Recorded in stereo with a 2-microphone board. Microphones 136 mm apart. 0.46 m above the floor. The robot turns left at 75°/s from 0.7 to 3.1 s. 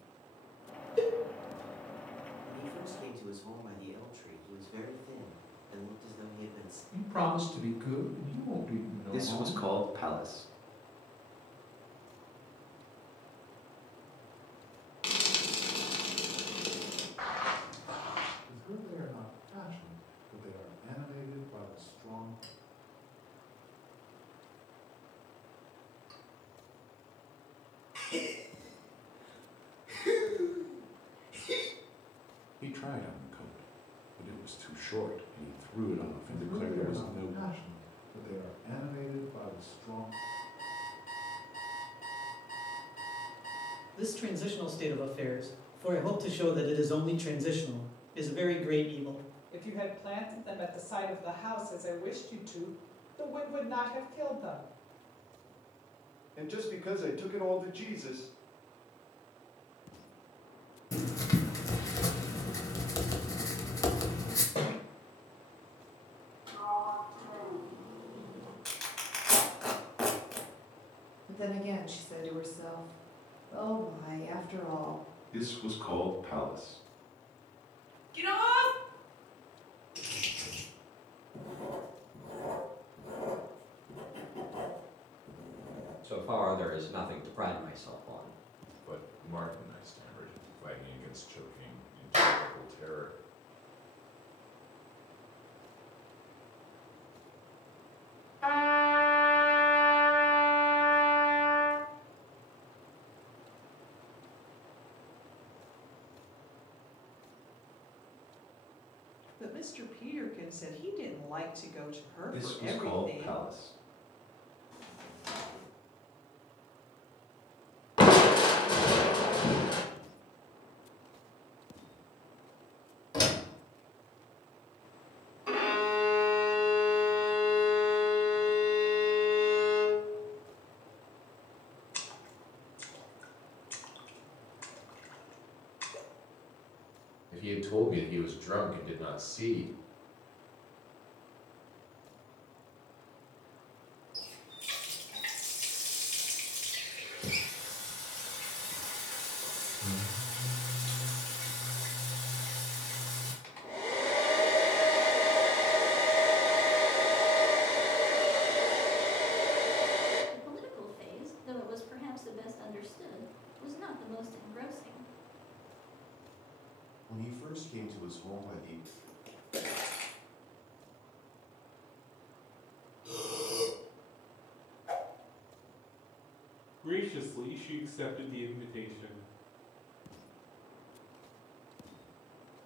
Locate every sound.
1.0 s a cowbell: 5° right (ahead or behind), 1.2 m; by 1.2 s 10° right (ahead or behind), 1.2 m
2.5 s a man speaking: 10° right, 1.2 m; by 6.8 s 60° right, 1.2 m
6.9 s a man speaking: 5° right (ahead or behind), 1.9 m
9.1 s a man speaking: 30° right (ahead or behind), 0.8 m
15.0 s frying: 45° left (ahead or behind), 0.7 m
17.2 s footsteps: centre (ahead or behind), 1.2 m; by 18.4 s 55° left (ahead or behind), 1.3 m
18.5 s a man speaking: 40° right (ahead or behind), 1.0 m
22.4 s a clink: 30° right (ahead or behind), 1.4 m
27.9 s a gasp: 5° left (ahead or behind), 1.6 m
32.6 s a man speaking: 20° left (ahead or behind), 0.7 m
36.3 s a man speaking: 55° left (ahead or behind), 1.3 m
40.1 s an alarm clock: 85° left, 1.7 m
44.0 s a man speaking: centre (ahead or behind), 1.2 m
49.5 s a woman speaking: 45° left (ahead or behind), 1.8 m
56.4 s a man speaking: 10° right (ahead or behind), 1.7 m
60.9 s writing: 25° left (ahead or behind), 0.6 m
64.5 s a thud: 45° left (ahead or behind), 1.4 m
66.5 s a sliding door: 35° right (ahead or behind), 0.8 m
68.7 s tearing paper: 5° left (ahead or behind), 1.0 m
71.3 s a woman speaking: 45° left (ahead or behind), 1.2 m
75.3 s a man speaking: 10° left (ahead or behind), 1.9 m
78.1 s a shout: 25° right (ahead or behind), 1.6 m
80.0 s crumpling: 5° right (ahead or behind), 2 m
81.3 s writing: 50° left (ahead or behind), 2 m
86.0 s a man speaking: 25° right (ahead or behind), 1.2 m
88.9 s a man speaking: 25° left (ahead or behind), 1.7 m
92.1 s a clap: 60° right (ahead or behind), 1.4 m
98.4 s a trumpet: 10° left (ahead or behind), 0.7 m
109.4 s a woman speaking: 10° left (ahead or behind), 0.9 m
112.3 s a man speaking: 40° left (ahead or behind), 1.4 m
114.7 s a crack: centre (ahead or behind), 1.6 m
118.0 s crushing: 35° left (ahead or behind), 0.6 m
123.1 s a door slam: 30° left (ahead or behind), 1.1 m
125.5 s a violin: 10° right (ahead or behind), 1.5 m
131.9 s a splash: 15° left (ahead or behind), 0.5 m
137.3 s a man speaking: 45° left (ahead or behind), 1.4 m
144.1 s a running tap: 75° left (ahead or behind), 1.8 m
147.2 s singing: 5° left (ahead or behind), 1.4 m
153.4 s a hair dryer: 15° left (ahead or behind), 1.2 m
160.3 s a woman speaking: 5° left (ahead or behind), 0.8 m
167.1 s a man speaking: 45° left (ahead or behind), 1.3 m
168.8 s a pop: 15° left (ahead or behind), 1.0 m
173.1 s breathing: 10° right (ahead or behind), 0.7 m
174.9 s a whoosh: 10° left (ahead or behind), 0.9 m
176.8 s a man speaking: 55° left (ahead or behind), 2 m